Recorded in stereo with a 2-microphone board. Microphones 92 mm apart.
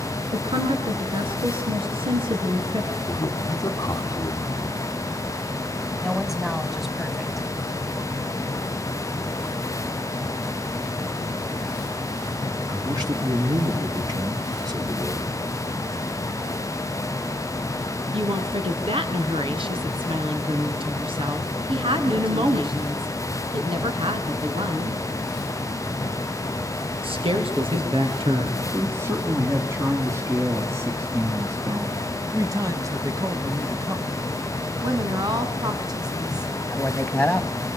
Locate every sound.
0.3 s a woman speaking: 70° right (ahead or behind), 5 m
3.1 s a man speaking: 40° left (ahead or behind), 1.9 m
6.0 s a woman speaking: 5° right (ahead or behind), 2 m
12.7 s a man speaking: 50° right (ahead or behind), 6 m
18.1 s a woman speaking: 75° right (ahead or behind), 3.5 m
21.7 s a woman speaking: 70° right (ahead or behind), 4 m
27.0 s a man speaking: 75° right (ahead or behind), 6 m
28.7 s a man speaking: 30° right (ahead or behind), 2.5 m
32.3 s a man speaking: 35° right (ahead or behind), 1.9 m
34.8 s a woman speaking: 45° right (ahead or behind), 3 m
36.7 s a man speaking: 15° left (ahead or behind), 2.5 m